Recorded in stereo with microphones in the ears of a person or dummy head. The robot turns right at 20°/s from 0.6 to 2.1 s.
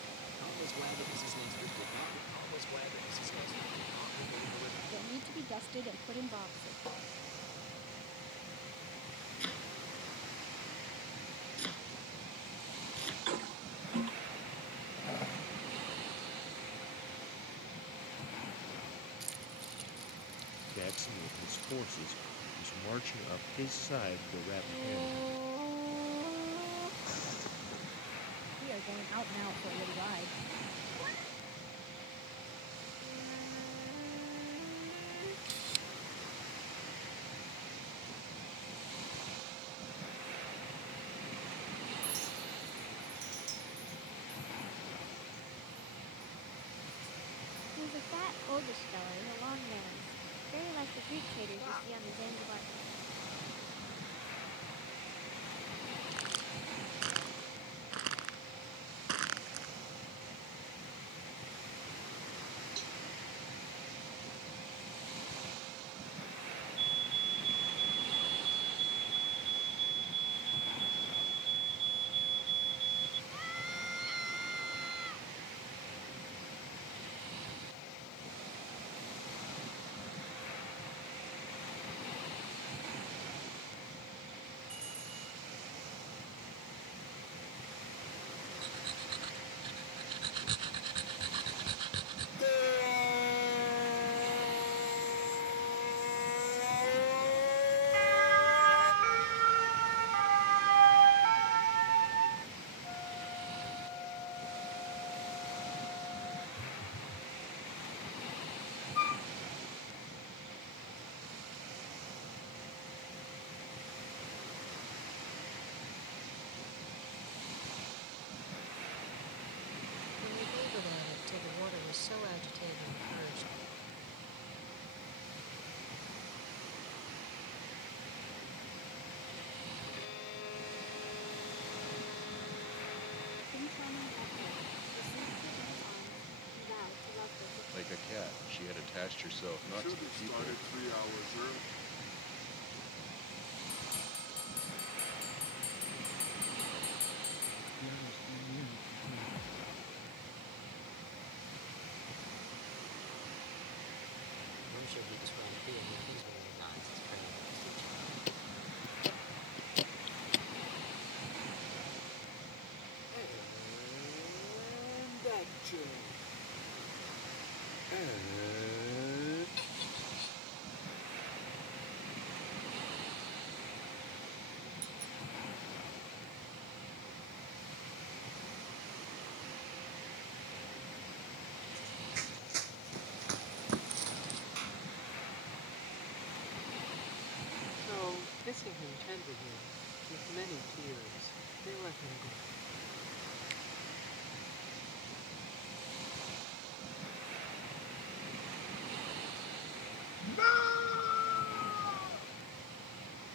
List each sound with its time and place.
0.4 s a man speaking: 95° right; by 2.2 s 65° right
2.3 s a man speaking: 80° left
4.9 s a woman speaking: 25° right (ahead or behind)
6.8 s a cupboard door: 20° left (ahead or behind)
9.4 s chopping: 5° left (ahead or behind)
13.3 s a toilet flushing: 30° right (ahead or behind)
15.0 s a drawer: 20° left (ahead or behind)
19.2 s keys jangling: 5° right (ahead or behind)
20.8 s a man speaking: 45° left (ahead or behind)
24.6 s a flute: 25° right (ahead or behind)
27.0 s breaking glass: 40° left (ahead or behind)
28.6 s a woman speaking: 30° right (ahead or behind)
31.0 s a cat meowing: 15° right (ahead or behind)
33.0 s a flute: 80° right
35.5 s a camera shutter: 40° right (ahead or behind)
42.0 s a clink: 60° right (ahead or behind)
47.8 s a woman speaking: 20° right (ahead or behind)
51.6 s a man speaking: 75° left (ahead or behind)
56.1 s a crack: 70° right (ahead or behind)
62.8 s a cowbell: 60° right (ahead or behind)
66.8 s a fire alarm: 35° right (ahead or behind)
73.3 s a scream: 5° right (ahead or behind)
84.7 s a bell: centre (ahead or behind)
88.6 s breathing: 25° right (ahead or behind)
92.4 s a shout: 60° left (ahead or behind)
97.9 s a siren: 55° right (ahead or behind); by 102.4 s 60° right (ahead or behind)
102.8 s a flute: 10° left (ahead or behind)
106.6 s a phone buzzing: 50° left (ahead or behind)
109.0 s a flute: 65° left (ahead or behind)
120.2 s a woman speaking: 80° right
129.9 s a violin: 60° left (ahead or behind)
133.5 s a woman speaking: 60° left (ahead or behind)
137.7 s a man speaking: centre (ahead or behind)
139.6 s a man speaking: 70° left (ahead or behind)
143.7 s a bell: 25° left (ahead or behind)
147.8 s a man speaking: 80° left
149.4 s a thud: 25° left (ahead or behind)
154.7 s a man speaking: 85° right
158.3 s ticking: 40° left (ahead or behind)
163.1 s a man speaking: 60° left (ahead or behind)
169.6 s a giggle: 65° left (ahead or behind)
174.8 s a clunk: 70° right (ahead or behind)
181.8 s running footsteps: 55° right (ahead or behind)
184.6 s a clap: 55° right (ahead or behind)
187.8 s a woman speaking: 10° left (ahead or behind)
193.5 s a finger snap: 50° right (ahead or behind)
200.2 s a scream: 75° left (ahead or behind)